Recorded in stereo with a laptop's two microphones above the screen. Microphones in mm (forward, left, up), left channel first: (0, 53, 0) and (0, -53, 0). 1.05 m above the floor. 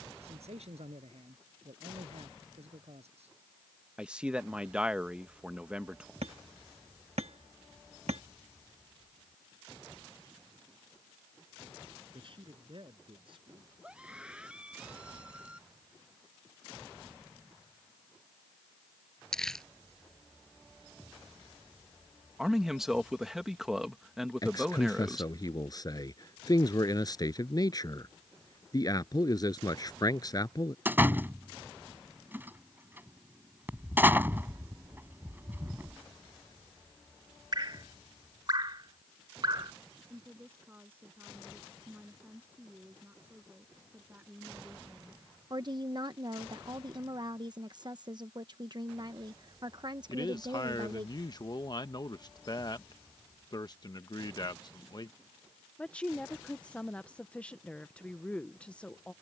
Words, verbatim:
Sensations, on the other hand, will only have physical causes. I see that my diary for November twelfth. The sheet of bread did speak. Arming himself with a heavy club and with Ex a bow and arrows. So he will say, things were in a state of nature. The apple is as much Frank's apple. Until this cause to tell me my offense to you is not so great, but that we may reason. Or do you not know that all the immoralities and excesses of which we dream nightly are crimes committed daily? It is higher than usual. I noticed that. Thurston agreed absently. But you never could summon up sufficient nerve to be rude to so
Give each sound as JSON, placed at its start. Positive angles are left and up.
{"t": 0.2, "sound": "a man speaking", "side_deg": -80}
{"t": 4.0, "sound": "a man speaking", "side_deg": -10}
{"t": 6.2, "sound": "hammering", "side_deg": -80}
{"t": 12.1, "sound": "a man speaking", "side_deg": -55}
{"t": 13.8, "sound": "a scream", "side_deg": -10}
{"t": 19.3, "sound": "crumpling", "side_deg": 5}
{"t": 22.4, "sound": "a man speaking", "side_deg": -5}
{"t": 24.4, "sound": "a man speaking", "side_deg": 40}
{"t": 30.9, "sound": "a door slam", "side_deg": -20}
{"t": 37.5, "sound": "dripping", "side_deg": -45}
{"t": 40.1, "sound": "a woman speaking", "side_deg": -20}
{"t": 45.5, "sound": "a woman speaking", "side_deg": -45}
{"t": 50.1, "sound": "a man speaking", "side_deg": 40}
{"t": 55.8, "sound": "a woman speaking", "side_deg": 10}